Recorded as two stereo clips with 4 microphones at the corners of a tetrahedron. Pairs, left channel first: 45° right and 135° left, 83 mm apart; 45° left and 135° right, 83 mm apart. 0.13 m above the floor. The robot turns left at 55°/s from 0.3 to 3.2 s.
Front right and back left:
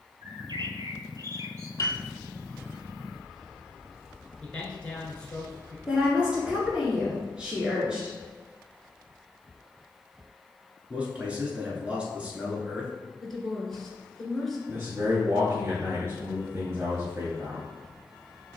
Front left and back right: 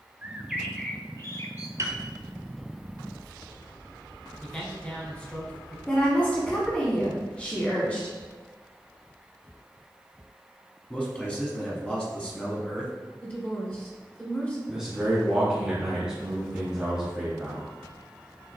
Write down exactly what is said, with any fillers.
He bent down and stroked. Then I must accompany you, she urged. Most places that have lost the smell of earth. The divorce. The mercy. This very walking at night is one of the things I was afraid about.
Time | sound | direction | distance
0.2 | a bird | 155° left | 0.6 m
1.8 | a piano | 85° right | 0.7 m
4.4 | a man speaking | 5° left | 1.1 m
5.9 | a woman speaking | 85° left | 1.4 m
10.9 | a man speaking | 90° left | 1.1 m
13.2 | a woman speaking | 30° left | 1.4 m
14.7 | a man speaking | 150° left | 1.2 m